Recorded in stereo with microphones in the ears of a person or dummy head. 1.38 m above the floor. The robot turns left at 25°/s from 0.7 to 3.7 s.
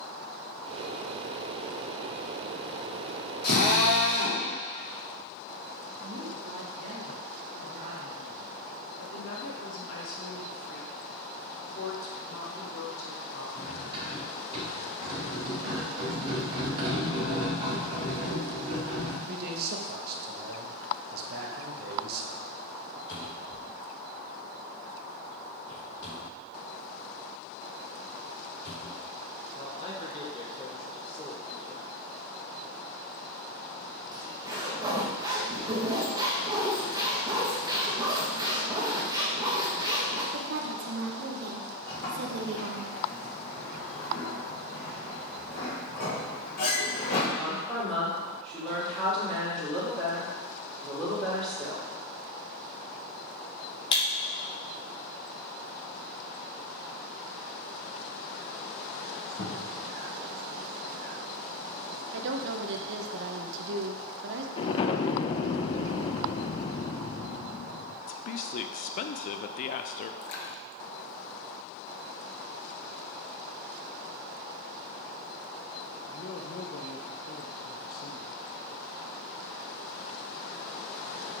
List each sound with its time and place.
3.4 s a drill: 60° left (ahead or behind), 2.5 m; by 4.5 s 65° left (ahead or behind), 2.5 m
6.0 s a woman speaking: 35° right (ahead or behind), 2 m
9.0 s a woman speaking: 75° left (ahead or behind), 2 m
13.6 s cutlery clinking: 30° right (ahead or behind), 3 m
19.3 s a man speaking: 55° right (ahead or behind), 1.3 m
23.1 s a cupboard door: 55° left (ahead or behind), 4 m
29.5 s a man speaking: 30° left (ahead or behind), 2.5 m
34.1 s a zipper: 20° right (ahead or behind), 1.4 m
40.3 s a woman speaking: 60° right (ahead or behind), 1.3 m
41.9 s a sliding door: 50° left (ahead or behind), 3 m
47.3 s a woman speaking: centre (ahead or behind), 3.5 m
53.9 s breaking glass: 30° left (ahead or behind), 1.0 m
59.4 s a cupboard door: 60° left (ahead or behind), 1.5 m
62.1 s a woman speaking: 65° right (ahead or behind), 0.9 m
64.6 s an explosion: 30° left (ahead or behind), 0.6 m
68.1 s a woman speaking: 45° left (ahead or behind), 0.5 m
70.2 s a splash: 60° left (ahead or behind), 0.8 m
76.1 s a man speaking: 55° left (ahead or behind), 0.7 m